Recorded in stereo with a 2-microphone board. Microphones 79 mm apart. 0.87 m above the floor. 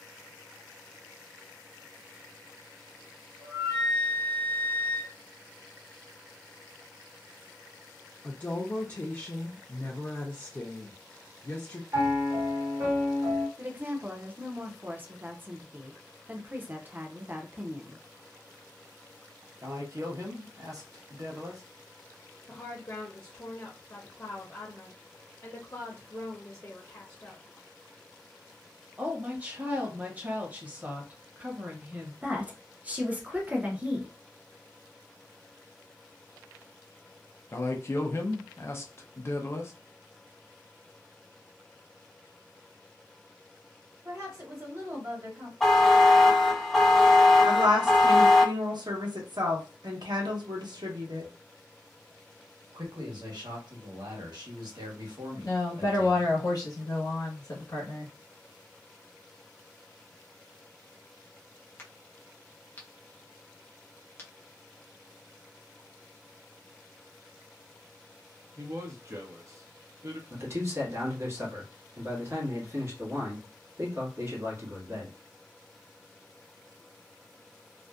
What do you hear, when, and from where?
3.4 s a flute: 45° right (ahead or behind), 1.4 m
8.2 s a woman speaking: 25° left (ahead or behind), 0.5 m
11.9 s a piano: 40° right (ahead or behind), 1.6 m
13.6 s a woman speaking: 25° right (ahead or behind), 0.5 m
19.6 s a man speaking: 45° right (ahead or behind), 0.8 m
22.5 s a woman speaking: 35° left (ahead or behind), 0.7 m
29.0 s a woman speaking: 20° right (ahead or behind), 0.9 m
32.2 s a woman speaking: 20° right (ahead or behind), 0.7 m
37.5 s a man speaking: 35° left (ahead or behind), 0.6 m
44.0 s a woman speaking: 40° right (ahead or behind), 1.2 m
45.6 s a buzzer: 5° left (ahead or behind), 1.0 m
47.5 s a woman speaking: 60° right (ahead or behind), 1.0 m
52.7 s a man speaking: 60° right (ahead or behind), 1.1 m
55.5 s a woman speaking: 50° left (ahead or behind), 1.1 m
61.8 s a crack: 30° left (ahead or behind), 0.7 m
68.6 s a man speaking: 40° right (ahead or behind), 0.9 m
70.3 s a man speaking: 35° right (ahead or behind), 1.2 m